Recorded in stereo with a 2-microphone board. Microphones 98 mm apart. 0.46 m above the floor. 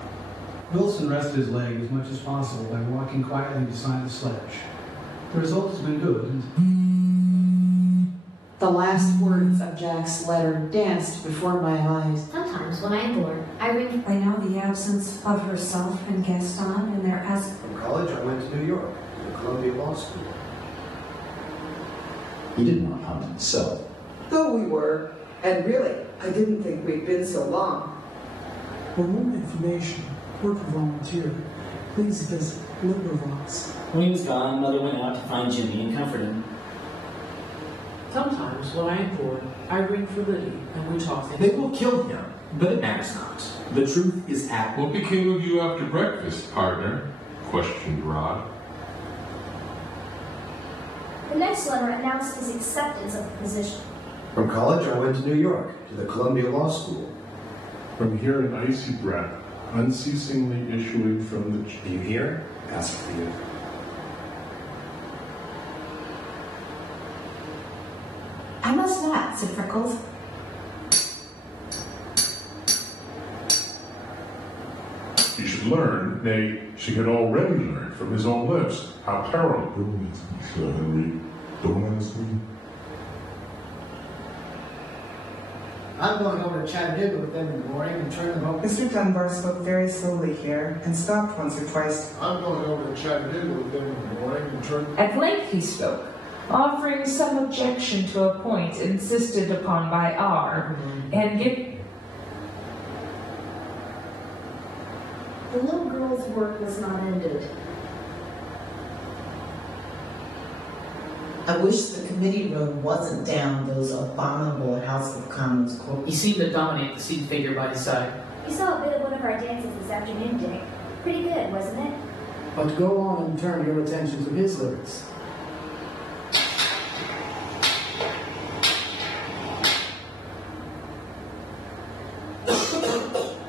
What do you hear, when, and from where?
0.7 s a man speaking: 50° right (ahead or behind), 1.6 m
6.6 s a phone buzzing: 35° right (ahead or behind), 0.5 m
8.6 s a woman speaking: 10° left (ahead or behind), 1.0 m
12.3 s a woman speaking: 10° right (ahead or behind), 0.9 m
14.1 s a woman speaking: 40° right (ahead or behind), 1.8 m
17.6 s a man speaking: 20° right (ahead or behind), 1.1 m
22.6 s a man speaking: 30° right (ahead or behind), 1.3 m
24.3 s a woman speaking: 15° left (ahead or behind), 1.4 m
29.0 s a man speaking: 40° right (ahead or behind), 1.0 m
33.9 s a man speaking: 30° left (ahead or behind), 1.2 m
38.1 s a woman speaking: 30° right (ahead or behind), 0.9 m
41.4 s a man speaking: 10° left (ahead or behind), 1.2 m
44.8 s a man speaking: 10° right (ahead or behind), 1.2 m
51.3 s a woman speaking: 30° right (ahead or behind), 1.2 m
54.4 s a man speaking: 20° right (ahead or behind), 1.4 m
58.0 s a man speaking: 20° left (ahead or behind), 0.7 m
61.8 s a man speaking: 20° left (ahead or behind), 0.9 m
68.6 s a woman speaking: 20° left (ahead or behind), 1.4 m
70.9 s a clink: 50° right (ahead or behind), 1.5 m
75.4 s a man speaking: 10° left (ahead or behind), 1.1 m
79.7 s a man speaking: 45° right (ahead or behind), 1.5 m
86.0 s a man speaking: 20° right (ahead or behind), 1.0 m
88.6 s a woman speaking: 30° right (ahead or behind), 1.9 m
92.2 s a man speaking: 10° left (ahead or behind), 1.8 m
95.0 s a woman speaking: 30° right (ahead or behind), 1.7 m
100.5 s a man speaking: 20° right (ahead or behind), 1.8 m
105.5 s a woman speaking: 20° left (ahead or behind), 1.4 m
111.5 s a woman speaking: 45° right (ahead or behind), 1.7 m
116.0 s a man speaking: 35° left (ahead or behind), 0.8 m
118.4 s a woman speaking: 25° right (ahead or behind), 0.8 m
122.6 s a man speaking: 10° left (ahead or behind), 1.7 m
126.3 s a gunshot: 55° left (ahead or behind), 0.8 m
132.5 s a cough: 40° right (ahead or behind), 1.6 m